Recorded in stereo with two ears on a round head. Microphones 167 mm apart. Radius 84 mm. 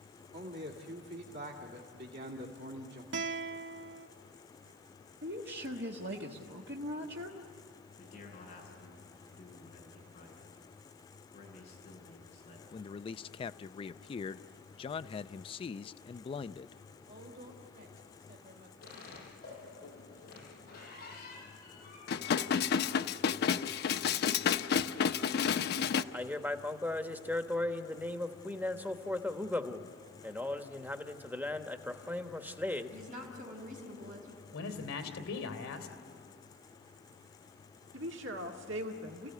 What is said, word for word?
Only a few feet back of it began the thorny jump. Are you sure his leg is broken, Roger? The deer will ask him to do anything right, or they still need the sled. When the released captive reappeared, John had him seized and blinded. I hereby conquer this territory in the name of Queen and so forth of Oogaboo, and all the inhabitants of the land I proclaim her slave. It is not so unreasonable as... When is the match to be, I ask? To be sure, I'll stay with them. We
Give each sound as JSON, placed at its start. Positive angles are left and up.
{"t": 0.3, "sound": "a man speaking", "side_deg": -60, "distance_m": 2.5}
{"t": 3.1, "sound": "a guitar", "side_deg": -65, "distance_m": 0.7}
{"t": 5.2, "sound": "a woman speaking", "side_deg": -65, "distance_m": 1.5}
{"t": 8.0, "sound": "a man speaking", "side_deg": 35, "distance_m": 8.0}
{"t": 12.7, "sound": "a man speaking", "side_deg": 30, "distance_m": 0.5}
{"t": 17.1, "sound": "a woman speaking", "side_deg": -50, "distance_m": 2.5}
{"t": 18.8, "sound": "a squeak", "side_deg": 50, "distance_m": 7.0}
{"t": 22.1, "sound": "dishes clattering", "side_deg": 60, "distance_m": 0.7}
{"t": 26.1, "sound": "a man speaking", "side_deg": -10, "distance_m": 1.2}
{"t": 32.9, "sound": "a woman speaking", "side_deg": -45, "distance_m": 5.0}
{"t": 34.5, "sound": "a man speaking", "side_deg": 80, "distance_m": 3.0}
{"t": 37.9, "sound": "a woman speaking", "side_deg": -75, "distance_m": 1.8}